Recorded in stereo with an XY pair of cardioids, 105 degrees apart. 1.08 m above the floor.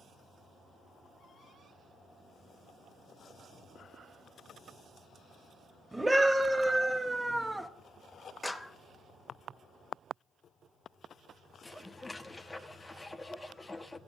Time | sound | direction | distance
5.9 | a scream | 15° right | 2.5 m
8.4 | a clap | 10° left | 0.9 m
11.6 | dishes clattering | 15° left | 1.0 m